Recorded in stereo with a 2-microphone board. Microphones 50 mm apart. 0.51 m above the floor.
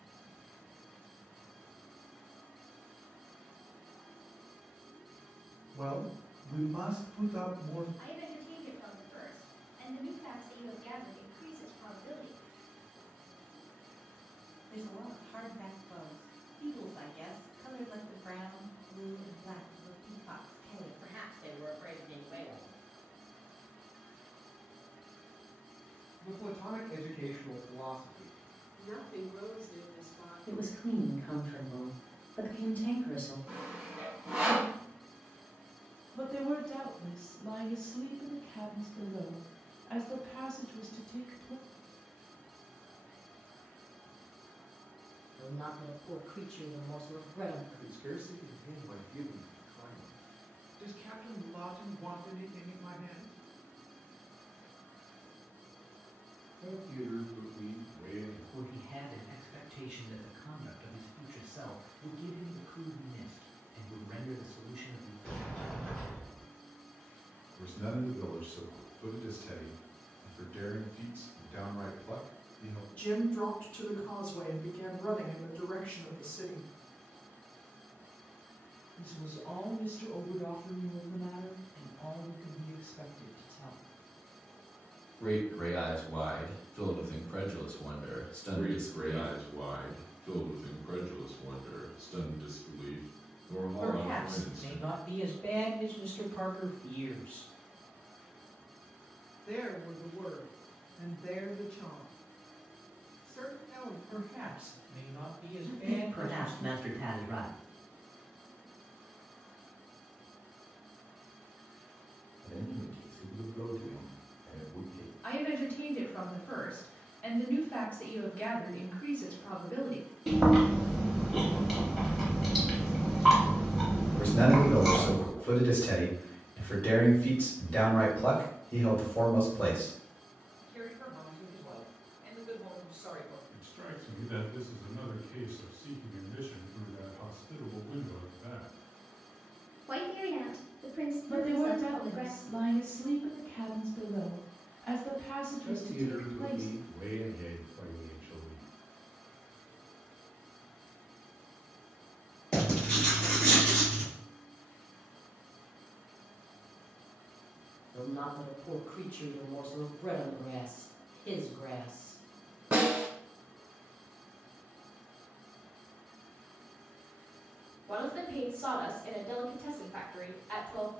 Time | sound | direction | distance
5.7 | a man speaking | 20° right (ahead or behind) | 1.2 m
8.0 | a woman speaking | 30° left (ahead or behind) | 1.8 m
14.7 | a woman speaking | 25° left (ahead or behind) | 1.2 m
21.0 | a woman speaking | 25° right (ahead or behind) | 1.3 m
26.2 | a man speaking | 15° left (ahead or behind) | 0.8 m
28.8 | a woman speaking | 25° left (ahead or behind) | 1.5 m
30.5 | a woman speaking | 35° left (ahead or behind) | 0.9 m
33.5 | sawing | 20° right (ahead or behind) | 0.9 m
36.1 | a woman speaking | 15° left (ahead or behind) | 0.8 m
45.4 | a woman speaking | 15° left (ahead or behind) | 1.1 m
47.7 | a man speaking | 35° right (ahead or behind) | 0.7 m
50.8 | a woman speaking | 15° right (ahead or behind) | 0.8 m
56.6 | a man speaking | 25° right (ahead or behind) | 0.9 m
58.5 | a man speaking | 15° right (ahead or behind) | 1.0 m
65.2 | a sliding door | 20° left (ahead or behind) | 1.4 m
67.6 | a man speaking | 35° left (ahead or behind) | 1.8 m
72.9 | a woman speaking | 30° left (ahead or behind) | 1.7 m
79.0 | a woman speaking | 40° left (ahead or behind) | 1.5 m
85.2 | a man speaking | 25° left (ahead or behind) | 1.0 m
88.5 | a man speaking | 10° right (ahead or behind) | 0.7 m
93.8 | a man speaking | 15° left (ahead or behind) | 1.4 m
99.5 | a woman speaking | 15° left (ahead or behind) | 0.6 m
104.1 | a man speaking | 25° right (ahead or behind) | 1.1 m
105.7 | a man speaking | 30° right (ahead or behind) | 1.3 m
112.4 | a man speaking | 30° left (ahead or behind) | 1.4 m
115.2 | a woman speaking | 35° left (ahead or behind) | 1.0 m
120.3 | chewing | 5° right (ahead or behind) | 0.8 m
124.2 | a man speaking | 30° left (ahead or behind) | 1.3 m
130.6 | a man speaking | 25° right (ahead or behind) | 1.0 m
133.5 | a man speaking | 35° right (ahead or behind) | 0.9 m
139.9 | a woman speaking | 25° right (ahead or behind) | 0.8 m
141.3 | a woman speaking | 25° left (ahead or behind) | 0.9 m
145.7 | a man speaking | 35° right (ahead or behind) | 0.7 m
152.5 | writing | 20° left (ahead or behind) | 1.3 m
157.9 | a woman speaking | 30° left (ahead or behind) | 0.9 m
162.7 | a snare drum | 35° right (ahead or behind) | 0.9 m
167.9 | a woman speaking | 25° left (ahead or behind) | 1.6 m